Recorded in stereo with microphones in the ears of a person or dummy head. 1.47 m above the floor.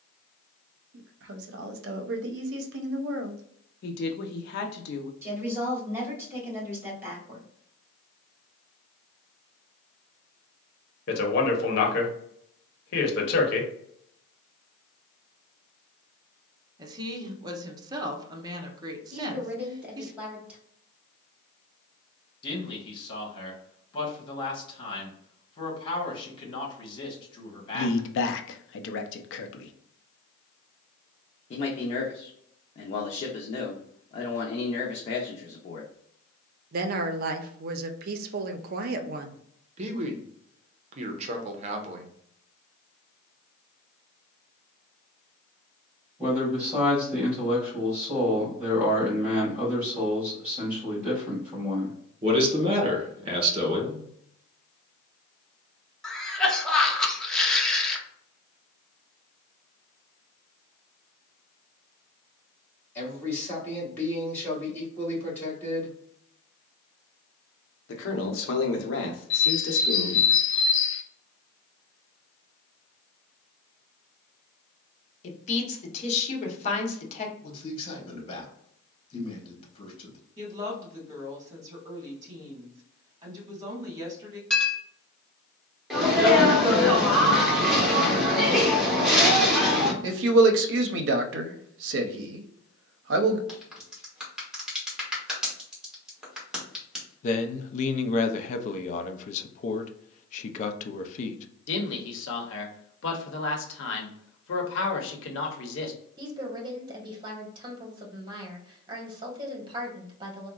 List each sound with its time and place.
0.9 s a woman speaking: 70° right (ahead or behind), 0.6 m
3.8 s a woman speaking: 65° left (ahead or behind), 0.6 m
5.2 s a woman speaking: 15° right (ahead or behind), 1.6 m
11.1 s a man speaking: 65° left (ahead or behind), 1.0 m
16.8 s a woman speaking: 25° right (ahead or behind), 0.7 m
19.1 s a woman speaking: 5° right (ahead or behind), 1.2 m
22.4 s a man speaking: 30° left (ahead or behind), 1.5 m
27.7 s a man speaking: 75° left (ahead or behind), 0.6 m
31.5 s a man speaking: 40° left (ahead or behind), 0.5 m
36.7 s a woman speaking: 55° right (ahead or behind), 0.5 m
39.8 s a man speaking: 40° right (ahead or behind), 0.6 m
46.2 s a man speaking: 10° right (ahead or behind), 2.0 m
52.2 s a man speaking: 35° right (ahead or behind), 1.3 m
56.0 s a cough: 5° left (ahead or behind), 0.9 m
63.0 s a man speaking: 10° left (ahead or behind), 2.0 m
67.9 s a man speaking: 80° left, 0.8 m
69.3 s a bird: 70° left (ahead or behind), 0.7 m
75.2 s a woman speaking: 40° left (ahead or behind), 1.0 m
77.4 s a man speaking: 35° left (ahead or behind), 1.5 m
80.4 s a woman speaking: 20° right (ahead or behind), 1.7 m
84.5 s a clink: 5° left (ahead or behind), 1.0 m
85.9 s a sneeze: 5° right (ahead or behind), 1.3 m
90.0 s a man speaking: 80° right, 0.6 m
93.5 s a crack: 5° right (ahead or behind), 1.3 m
97.2 s a man speaking: 45° left (ahead or behind), 0.5 m
101.7 s a man speaking: 70° left (ahead or behind), 0.9 m
106.2 s a woman speaking: 30° right (ahead or behind), 1.2 m